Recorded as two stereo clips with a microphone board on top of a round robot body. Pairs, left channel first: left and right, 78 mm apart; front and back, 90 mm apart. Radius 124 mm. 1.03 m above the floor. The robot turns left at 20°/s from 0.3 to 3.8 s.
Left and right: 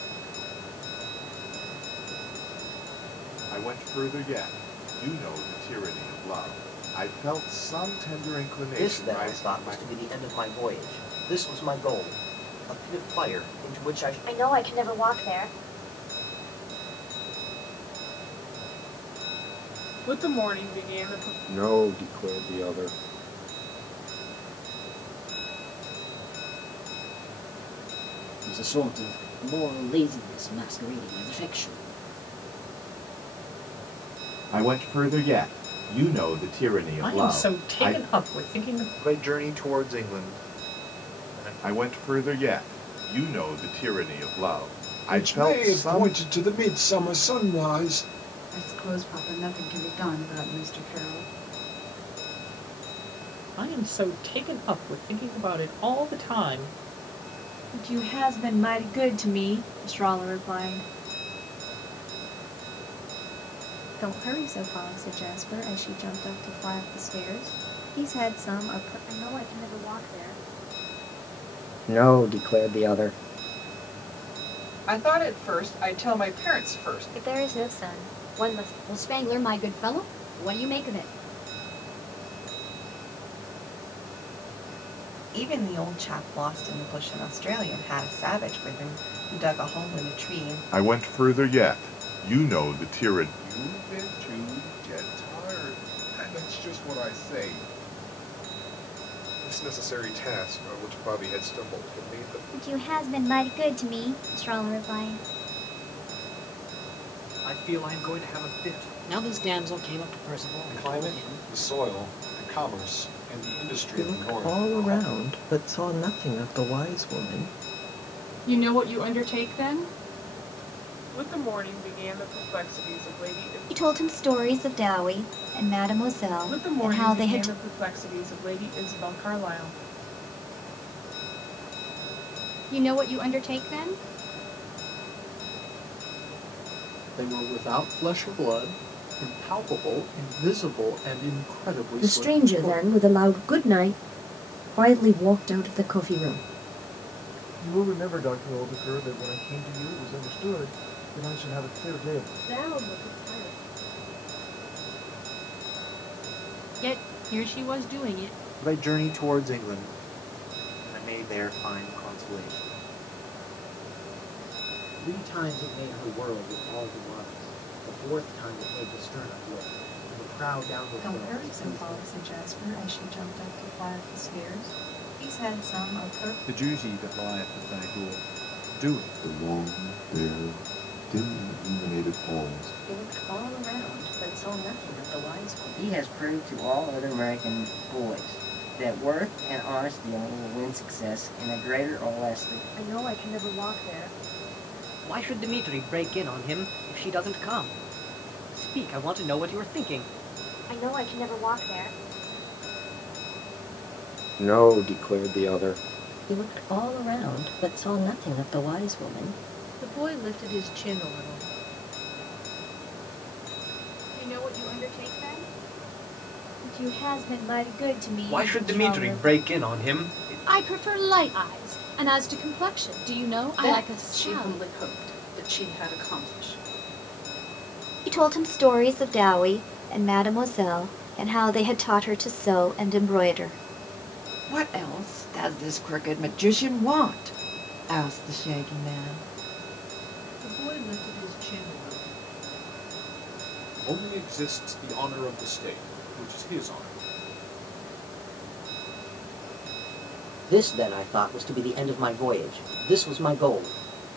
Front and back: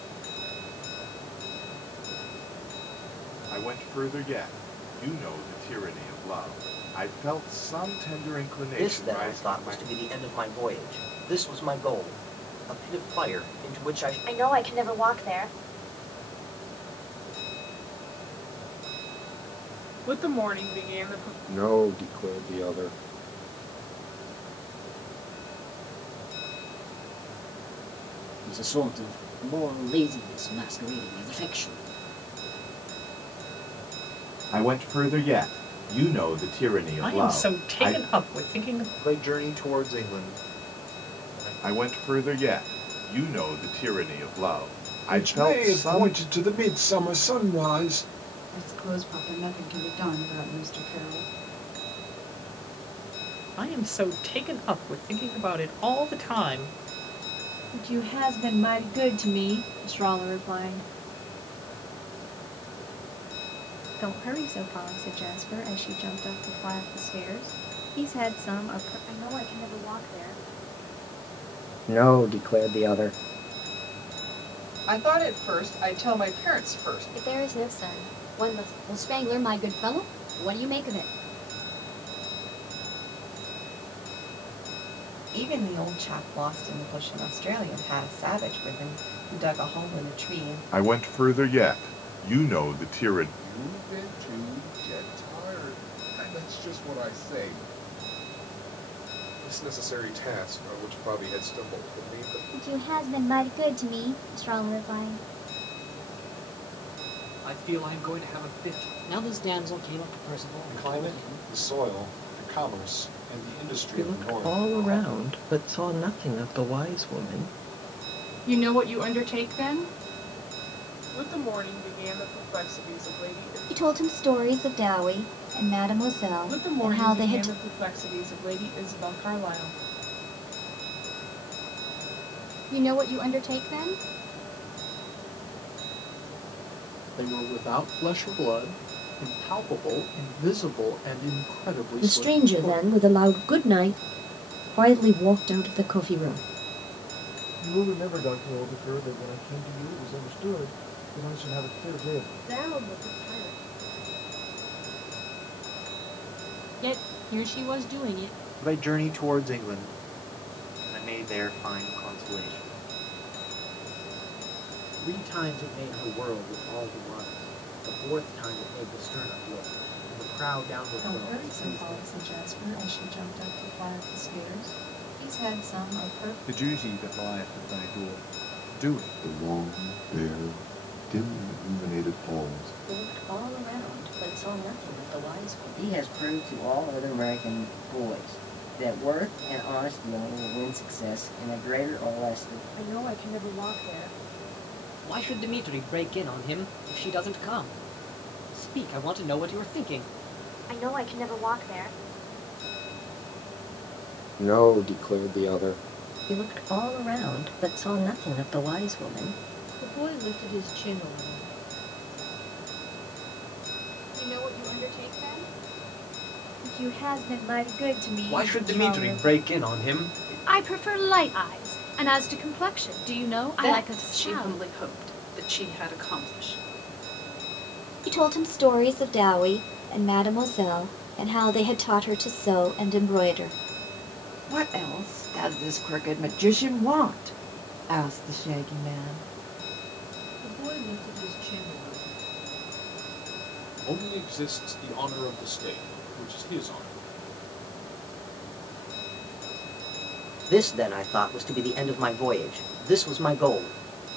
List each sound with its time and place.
3.5 s a man speaking: 75° left, 0.9 m; by 9.8 s 70° left, 0.9 m
8.8 s a man speaking: 95° left, 1.3 m
14.3 s a woman speaking: 90° left, 1.4 m
20.1 s a woman speaking: 115° left, 0.9 m
21.5 s a man speaking: 115° right, 0.6 m
28.5 s a man speaking: 90° left, 1.4 m
34.5 s a man speaking: 95° right, 0.5 m
37.0 s a woman speaking: 90° left, 1.4 m
39.0 s a man speaking: 20° right, 0.9 m
41.6 s a man speaking: 135° right, 0.7 m
45.1 s a man speaking: 120° left, 1.2 m
48.5 s a woman speaking: 150° left, 1.6 m
53.6 s a woman speaking: 95° right, 0.6 m
57.7 s a woman speaking: straight behind, 1.0 m
64.0 s a woman speaking: 65° left, 0.7 m
69.1 s a woman speaking: 125° right, 1.0 m
71.9 s a man speaking: 50° left, 0.5 m
74.9 s a woman speaking: 155° left, 1.6 m
77.2 s a woman speaking: 20° right, 1.1 m
78.9 s a woman speaking: 135° left, 0.5 m
85.3 s a woman speaking: 165° left, 1.4 m
90.7 s a man speaking: 50° left, 0.5 m
93.4 s a man speaking: 140° left, 1.3 m
99.4 s a man speaking: 160° left, 1.5 m
102.5 s a woman speaking: 175° left, 0.6 m
107.4 s a man speaking: 140° left, 1.3 m
109.1 s a man speaking: 10° right, 0.7 m
110.7 s a man speaking: 155° left, 1.5 m
114.0 s a woman speaking: 115° left, 0.6 m
118.5 s a woman speaking: 85° left, 0.9 m
121.2 s a woman speaking: 35° left, 0.9 m
123.7 s a woman speaking: 175° right, 0.9 m
126.5 s a woman speaking: 155° right, 1.1 m
132.7 s a woman speaking: 165° right, 0.6 m
137.2 s a man speaking: 45° right, 0.7 m
142.0 s a woman speaking: 140° right, 0.5 m
147.6 s a man speaking: 15° left, 0.7 m
152.3 s a woman speaking: 100° left, 0.6 m
156.8 s a woman speaking: 150° left, 0.7 m
158.6 s a man speaking: 75° left, 0.9 m
165.0 s a man speaking: 90° left, 1.6 m
171.0 s a woman speaking: 160° left, 1.7 m
176.5 s a man speaking: 50° right, 0.5 m
179.2 s a man speaking: 85° left, 0.7 m
182.9 s a woman speaking: 150° left, 1.5 m
185.8 s a man speaking: 20° right, 1.1 m
192.8 s a woman speaking: 25° left, 0.7 m
195.1 s a man speaking: 20° right, 0.6 m
200.7 s a woman speaking: 90° left, 1.1 m
204.4 s a man speaking: 25° left, 0.6 m
206.3 s a woman speaking: 85° left, 0.6 m
209.8 s a woman speaking: straight ahead, 0.7 m
214.2 s a woman speaking: 150° left, 1.4 m
216.6 s a woman speaking: 115° left, 1.3 m
218.3 s a man speaking: 25° right, 1.1 m
220.5 s a woman speaking: 70° right, 0.6 m
223.6 s a woman speaking: 95° left, 1.3 m
228.1 s a woman speaking: 15° left, 0.7 m
234.5 s a woman speaking: 170° left, 0.8 m
240.4 s a woman speaking: 160° left, 1.7 m
243.9 s a man speaking: 40° right, 0.7 m
250.5 s a man speaking: 95° right, 0.6 m